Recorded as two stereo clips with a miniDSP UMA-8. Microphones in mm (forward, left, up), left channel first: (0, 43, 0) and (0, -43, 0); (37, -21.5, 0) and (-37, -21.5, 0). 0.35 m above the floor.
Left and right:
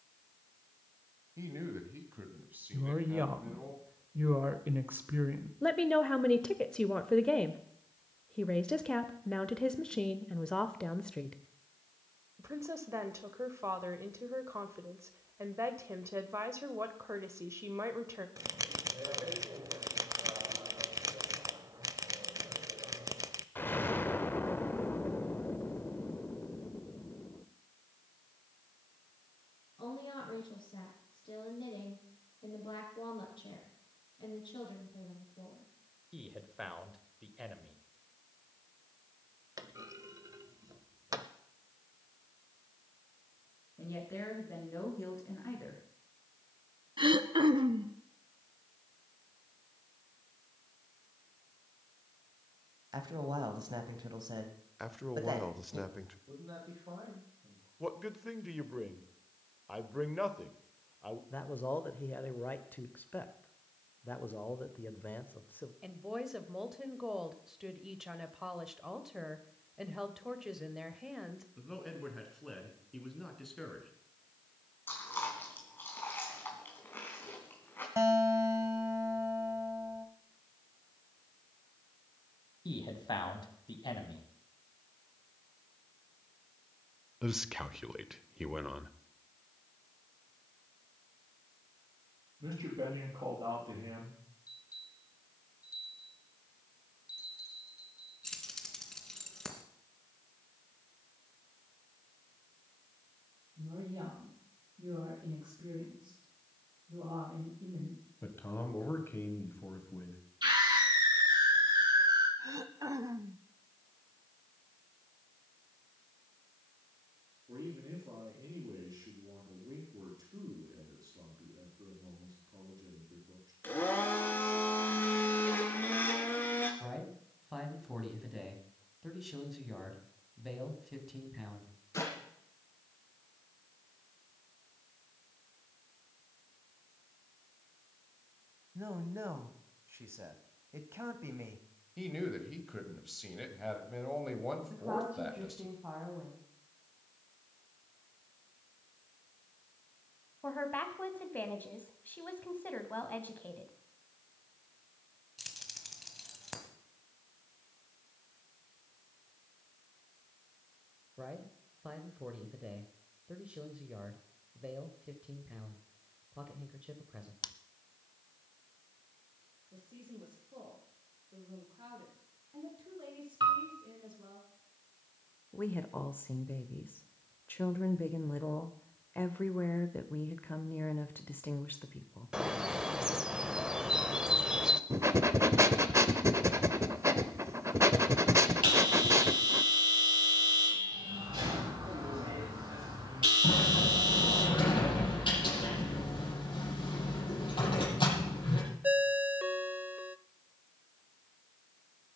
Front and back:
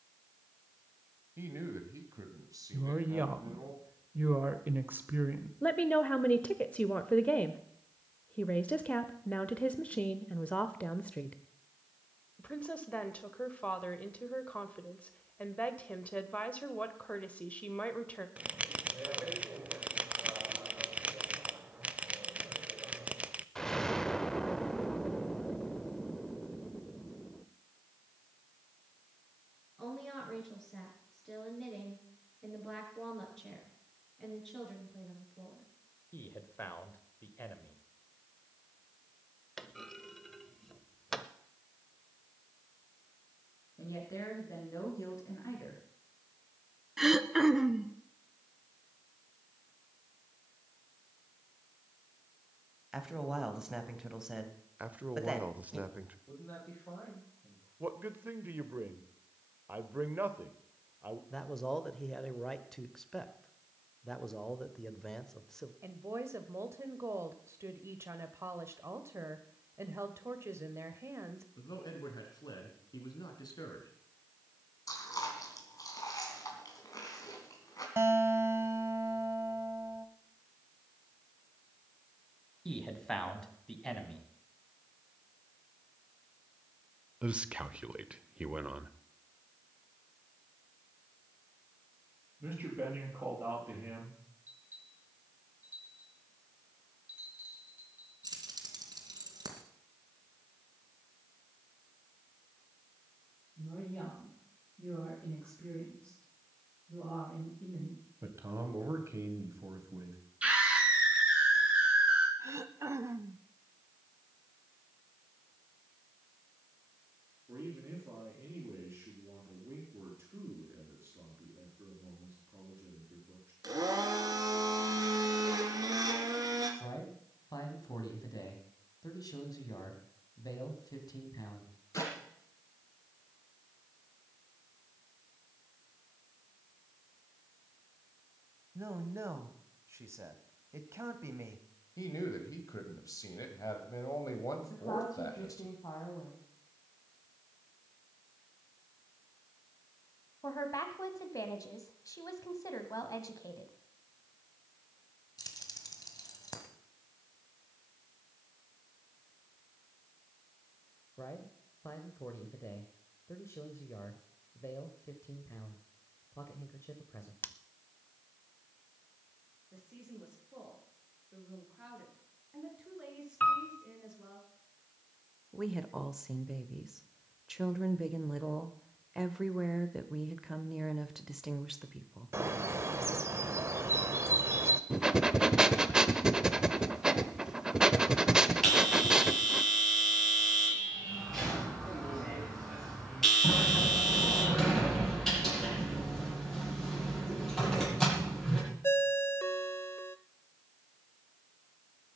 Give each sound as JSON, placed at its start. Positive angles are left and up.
{"t": 1.4, "sound": "a man speaking", "azimuth_deg": -130, "distance_m": 1.9}
{"t": 2.7, "sound": "a woman speaking", "azimuth_deg": -140, "distance_m": 1.1}
{"t": 5.6, "sound": "a woman speaking", "azimuth_deg": 30, "distance_m": 0.8}
{"t": 12.4, "sound": "a woman speaking", "azimuth_deg": -60, "distance_m": 1.4}
{"t": 18.4, "sound": "a bell", "azimuth_deg": -115, "distance_m": 0.6}
{"t": 23.6, "sound": "an explosion", "azimuth_deg": 80, "distance_m": 0.6}
{"t": 29.8, "sound": "a woman speaking", "azimuth_deg": 85, "distance_m": 6.5}
{"t": 36.1, "sound": "a man speaking", "azimuth_deg": -10, "distance_m": 1.4}
{"t": 39.6, "sound": "a clunk", "azimuth_deg": -85, "distance_m": 0.9}
{"t": 43.8, "sound": "a woman speaking", "azimuth_deg": 40, "distance_m": 4.5}
{"t": 47.0, "sound": "throat clearing", "azimuth_deg": -95, "distance_m": 0.8}
{"t": 52.9, "sound": "a man speaking", "azimuth_deg": -100, "distance_m": 1.8}
{"t": 54.8, "sound": "a man speaking", "azimuth_deg": 180, "distance_m": 0.9}
{"t": 56.3, "sound": "a man speaking", "azimuth_deg": -60, "distance_m": 7.5}
{"t": 57.8, "sound": "a man speaking", "azimuth_deg": -175, "distance_m": 1.3}
{"t": 61.3, "sound": "a man speaking", "azimuth_deg": 80, "distance_m": 1.1}
{"t": 65.8, "sound": "a woman speaking", "azimuth_deg": -170, "distance_m": 1.5}
{"t": 71.6, "sound": "a man speaking", "azimuth_deg": 5, "distance_m": 3.5}
{"t": 74.9, "sound": "chewing", "azimuth_deg": 30, "distance_m": 3.5}
{"t": 78.0, "sound": "a guitar", "azimuth_deg": -135, "distance_m": 1.4}
{"t": 82.7, "sound": "a man speaking", "azimuth_deg": 80, "distance_m": 2.5}
{"t": 87.2, "sound": "a man speaking", "azimuth_deg": -165, "distance_m": 0.8}
{"t": 92.4, "sound": "a man speaking", "azimuth_deg": -115, "distance_m": 7.0}
{"t": 94.5, "sound": "a bell", "azimuth_deg": 120, "distance_m": 3.0}
{"t": 98.2, "sound": "keys jangling", "azimuth_deg": 175, "distance_m": 2.5}
{"t": 103.6, "sound": "a woman speaking", "azimuth_deg": -70, "distance_m": 9.5}
{"t": 108.2, "sound": "a man speaking", "azimuth_deg": 145, "distance_m": 2.5}
{"t": 110.4, "sound": "a scream", "azimuth_deg": -110, "distance_m": 5.0}
{"t": 112.4, "sound": "throat clearing", "azimuth_deg": -135, "distance_m": 0.6}
{"t": 117.5, "sound": "a man speaking", "azimuth_deg": -130, "distance_m": 5.0}
{"t": 123.6, "sound": "a blender", "azimuth_deg": 155, "distance_m": 2.5}
{"t": 126.8, "sound": "a man speaking", "azimuth_deg": 0, "distance_m": 3.0}
{"t": 131.9, "sound": "a clap", "azimuth_deg": 40, "distance_m": 7.5}
{"t": 138.8, "sound": "a man speaking", "azimuth_deg": -140, "distance_m": 1.7}
{"t": 142.0, "sound": "a man speaking", "azimuth_deg": 0, "distance_m": 2.5}
{"t": 144.7, "sound": "a woman speaking", "azimuth_deg": -20, "distance_m": 2.5}
{"t": 150.4, "sound": "a woman speaking", "azimuth_deg": 25, "distance_m": 2.0}
{"t": 155.4, "sound": "keys jangling", "azimuth_deg": 0, "distance_m": 1.7}
{"t": 161.2, "sound": "a man speaking", "azimuth_deg": -20, "distance_m": 1.5}
{"t": 167.4, "sound": "scissors", "azimuth_deg": 60, "distance_m": 0.6}
{"t": 169.7, "sound": "a woman speaking", "azimuth_deg": -105, "distance_m": 4.5}
{"t": 173.4, "sound": "a piano", "azimuth_deg": -65, "distance_m": 2.0}
{"t": 175.5, "sound": "a woman speaking", "azimuth_deg": 105, "distance_m": 0.9}
{"t": 182.3, "sound": "a bird", "azimuth_deg": -165, "distance_m": 0.9}
{"t": 184.9, "sound": "breathing", "azimuth_deg": -110, "distance_m": 0.8}
{"t": 188.6, "sound": "a bell", "azimuth_deg": -85, "distance_m": 9.0}
{"t": 193.4, "sound": "a sliding door", "azimuth_deg": 85, "distance_m": 6.5}
{"t": 198.8, "sound": "a ringtone", "azimuth_deg": -30, "distance_m": 0.6}